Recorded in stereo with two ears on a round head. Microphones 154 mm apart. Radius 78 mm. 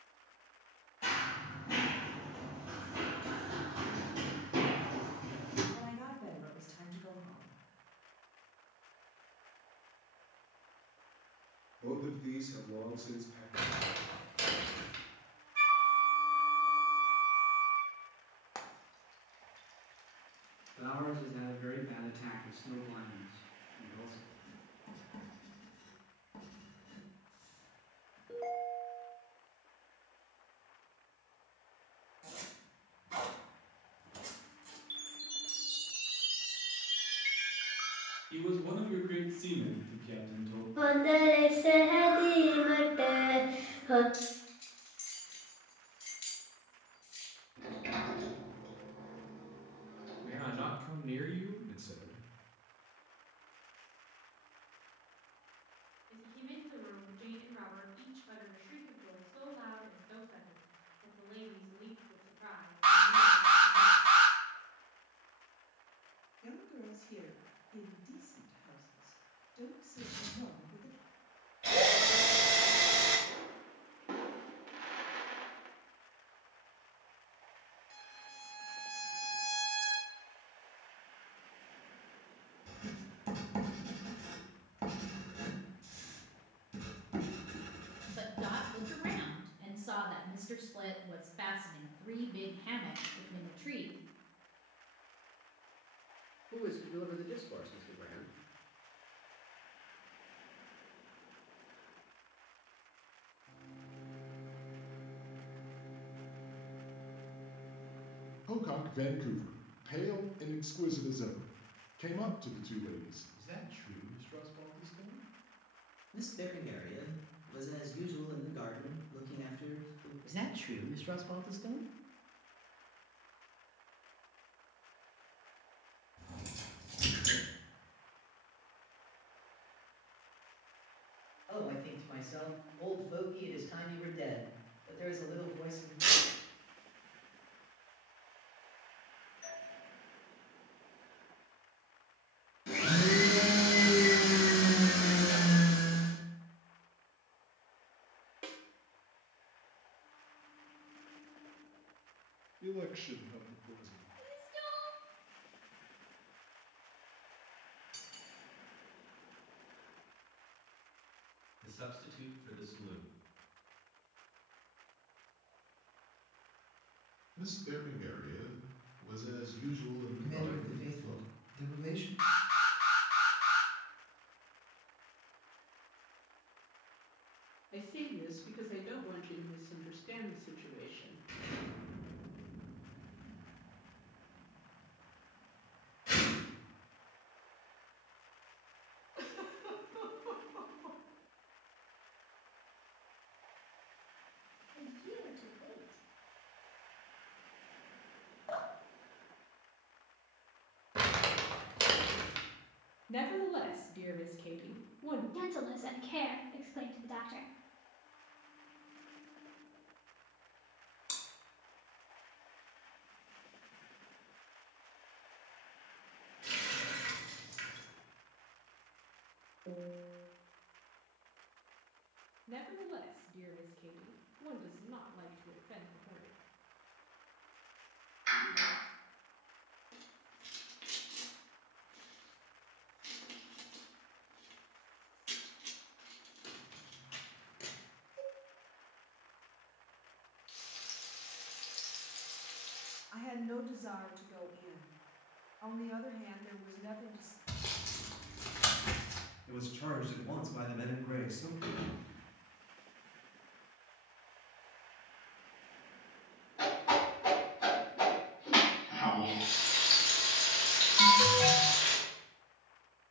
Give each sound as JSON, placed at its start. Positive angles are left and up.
{"t": 1.0, "sound": "running footsteps", "side_deg": 40, "distance_m": 1.2}
{"t": 5.7, "sound": "a woman speaking", "side_deg": 20, "distance_m": 1.0}
{"t": 11.8, "sound": "a man speaking", "side_deg": -75, "distance_m": 1.9}
{"t": 13.5, "sound": "crumpling", "side_deg": -70, "distance_m": 2.0}
{"t": 15.6, "sound": "a flute", "side_deg": -80, "distance_m": 2.5}
{"t": 18.6, "sound": "frying", "side_deg": 20, "distance_m": 0.5}
{"t": 20.8, "sound": "a man speaking", "side_deg": 70, "distance_m": 1.5}
{"t": 24.3, "sound": "writing", "side_deg": 40, "distance_m": 1.1}
{"t": 28.3, "sound": "a ringtone", "side_deg": -5, "distance_m": 0.8}
{"t": 32.2, "sound": "a zipper", "side_deg": -45, "distance_m": 0.8}
{"t": 34.9, "sound": "a chime", "side_deg": -10, "distance_m": 0.5}
{"t": 38.3, "sound": "a man speaking", "side_deg": -60, "distance_m": 2.0}
{"t": 40.8, "sound": "singing", "side_deg": -10, "distance_m": 1.0}
{"t": 44.1, "sound": "keys jangling", "side_deg": 70, "distance_m": 1.5}
{"t": 47.6, "sound": "a sliding door", "side_deg": -65, "distance_m": 2.0}
{"t": 50.2, "sound": "a man speaking", "side_deg": -35, "distance_m": 0.7}
{"t": 56.1, "sound": "a woman speaking", "side_deg": -60, "distance_m": 2.5}
{"t": 62.8, "sound": "an alarm", "side_deg": -30, "distance_m": 0.7}
{"t": 66.4, "sound": "a woman speaking", "side_deg": 55, "distance_m": 1.3}
{"t": 70.0, "sound": "tearing paper", "side_deg": -55, "distance_m": 1.0}
{"t": 71.6, "sound": "a drill", "side_deg": -55, "distance_m": 2.5}
{"t": 73.3, "sound": "a pop", "side_deg": -50, "distance_m": 0.6}
{"t": 77.9, "sound": "a violin", "side_deg": -35, "distance_m": 0.7}
{"t": 82.7, "sound": "writing", "side_deg": -40, "distance_m": 0.9}
{"t": 88.2, "sound": "a woman speaking", "side_deg": -30, "distance_m": 0.6}
{"t": 93.0, "sound": "a camera shutter", "side_deg": -35, "distance_m": 0.6}
{"t": 96.5, "sound": "a man speaking", "side_deg": 55, "distance_m": 1.3}
{"t": 103.5, "sound": "a microwave", "side_deg": 10, "distance_m": 0.7}
{"t": 108.5, "sound": "a man speaking", "side_deg": 30, "distance_m": 0.5}
{"t": 113.3, "sound": "a man speaking", "side_deg": -50, "distance_m": 0.9}
{"t": 116.1, "sound": "a man speaking", "side_deg": 50, "distance_m": 1.3}
{"t": 120.2, "sound": "a man speaking", "side_deg": -45, "distance_m": 0.6}
{"t": 126.2, "sound": "a crack", "side_deg": -75, "distance_m": 2.0}
{"t": 131.5, "sound": "a man speaking", "side_deg": 45, "distance_m": 1.7}
{"t": 136.0, "sound": "tearing paper", "side_deg": -75, "distance_m": 0.6}
{"t": 139.4, "sound": "a doorbell", "side_deg": 50, "distance_m": 1.8}
{"t": 142.7, "sound": "a blender", "side_deg": 65, "distance_m": 0.9}
{"t": 148.4, "sound": "a snare drum", "side_deg": -30, "distance_m": 0.5}
{"t": 152.6, "sound": "a man speaking", "side_deg": -50, "distance_m": 0.6}
{"t": 154.2, "sound": "crying", "side_deg": -30, "distance_m": 0.6}
{"t": 157.9, "sound": "cutlery clinking", "side_deg": -45, "distance_m": 1.5}
{"t": 161.6, "sound": "a man speaking", "side_deg": -75, "distance_m": 2.5}
{"t": 167.4, "sound": "a man speaking", "side_deg": -65, "distance_m": 2.0}
{"t": 170.2, "sound": "a man speaking", "side_deg": -60, "distance_m": 2.5}
{"t": 172.2, "sound": "an alarm", "side_deg": 65, "distance_m": 0.7}
{"t": 177.7, "sound": "a woman speaking", "side_deg": 45, "distance_m": 1.5}
{"t": 181.3, "sound": "an explosion", "side_deg": 45, "distance_m": 1.5}
{"t": 186.1, "sound": "a whoosh", "side_deg": 45, "distance_m": 1.4}
{"t": 189.2, "sound": "a giggle", "side_deg": -15, "distance_m": 0.9}
{"t": 194.7, "sound": "a woman speaking", "side_deg": 45, "distance_m": 1.8}
{"t": 198.5, "sound": "dripping", "side_deg": 25, "distance_m": 0.8}
{"t": 200.9, "sound": "crumpling", "side_deg": -25, "distance_m": 0.7}
{"t": 203.1, "sound": "a woman speaking", "side_deg": 35, "distance_m": 0.8}
{"t": 205.3, "sound": "a woman speaking", "side_deg": 5, "distance_m": 1.0}
{"t": 211.1, "sound": "chewing", "side_deg": 45, "distance_m": 1.1}
{"t": 216.4, "sound": "a running tap", "side_deg": -75, "distance_m": 2.0}
{"t": 219.7, "sound": "a piano", "side_deg": -45, "distance_m": 0.9}
{"t": 222.5, "sound": "a woman speaking", "side_deg": -30, "distance_m": 0.6}
{"t": 228.3, "sound": "a clap", "side_deg": -65, "distance_m": 2.5}
{"t": 229.9, "sound": "a rattle", "side_deg": -40, "distance_m": 0.8}
{"t": 236.4, "sound": "footsteps", "side_deg": 30, "distance_m": 1.5}
{"t": 238.2, "sound": "a cowbell", "side_deg": -55, "distance_m": 1.3}
{"t": 240.5, "sound": "frying", "side_deg": 35, "distance_m": 0.5}
{"t": 243.1, "sound": "a woman speaking", "side_deg": -10, "distance_m": 0.7}
{"t": 247.5, "sound": "sawing", "side_deg": 15, "distance_m": 0.5}
{"t": 249.5, "sound": "a man speaking", "side_deg": 45, "distance_m": 0.9}
{"t": 251.6, "sound": "a thud", "side_deg": 70, "distance_m": 1.3}
{"t": 256.6, "sound": "a whoosh", "side_deg": 25, "distance_m": 1.6}
{"t": 259.4, "sound": "frying", "side_deg": 45, "distance_m": 1.4}
{"t": 261.0, "sound": "an alarm", "side_deg": 0, "distance_m": 1.9}